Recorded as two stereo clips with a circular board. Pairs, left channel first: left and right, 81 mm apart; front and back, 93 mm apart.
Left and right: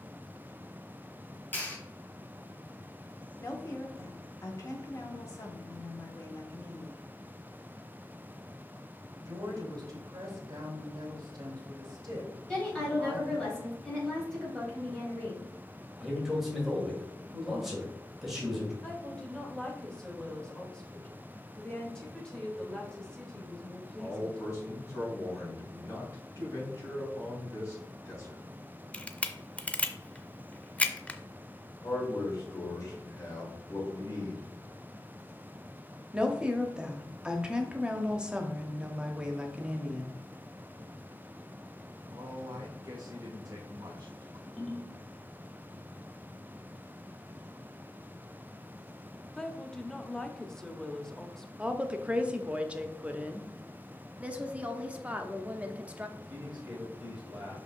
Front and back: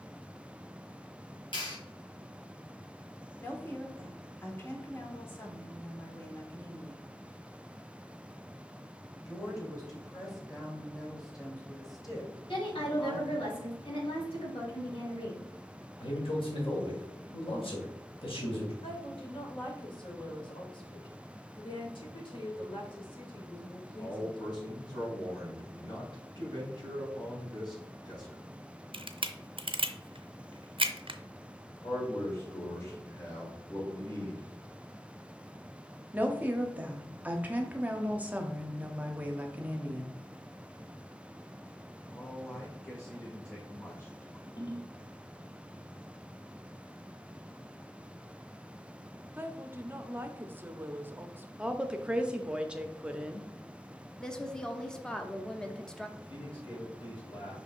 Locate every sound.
1.5 s a clap: 25° left, 3 m
3.4 s a woman speaking: 60° left, 1.5 m
9.2 s a woman speaking: 45° right, 2.5 m
12.5 s a woman speaking: 10° left, 3 m
16.0 s a man speaking: 5° right, 2 m
18.8 s a woman speaking: 10° left, 2 m
24.0 s a man speaking: 40° left, 3.5 m
28.9 s a camera shutter: 160° left, 0.5 m
31.8 s a man speaking: 55° left, 2.5 m
36.1 s a woman speaking: 145° right, 0.9 m
42.1 s a man speaking: 45° right, 1.6 m
44.6 s a ringtone: 15° left, 1.2 m
49.3 s a woman speaking: 160° left, 0.7 m
51.6 s a woman speaking: 125° right, 0.7 m
54.2 s a woman speaking: 65° right, 0.7 m
56.2 s a man speaking: 15° right, 3 m